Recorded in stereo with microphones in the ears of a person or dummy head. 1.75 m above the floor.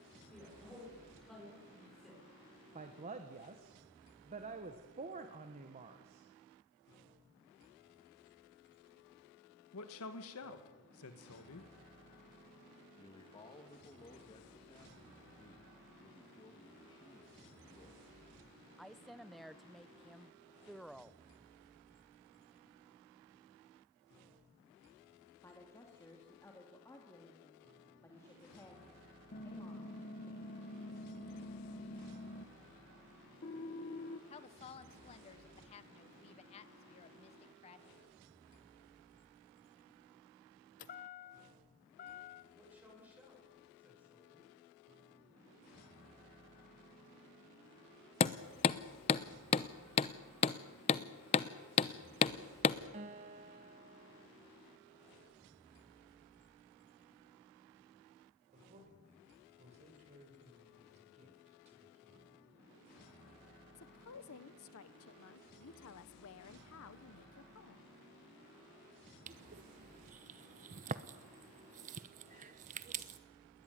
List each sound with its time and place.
0.3 s a man speaking: centre (ahead or behind), 6.5 m
2.8 s a woman speaking: 35° right (ahead or behind), 1.6 m
9.7 s a man speaking: 80° left, 1.9 m
13.0 s a man speaking: 25° left (ahead or behind), 2 m
18.8 s a woman speaking: 5° left (ahead or behind), 0.7 m
25.4 s a woman speaking: 15° left (ahead or behind), 2.5 m
29.3 s typing on a keyboard: 45° left (ahead or behind), 1.3 m
34.3 s a woman speaking: 30° left (ahead or behind), 1.3 m
40.8 s a chime: 45° left (ahead or behind), 0.9 m
42.5 s a man speaking: 10° right (ahead or behind), 8.5 m
48.2 s hammering: 30° left (ahead or behind), 0.7 m
52.9 s a guitar: 35° right (ahead or behind), 1.1 m
58.5 s a man speaking: 40° right (ahead or behind), 6 m
63.8 s a woman speaking: 75° left (ahead or behind), 1.2 m
69.3 s crushing: 40° right (ahead or behind), 0.8 m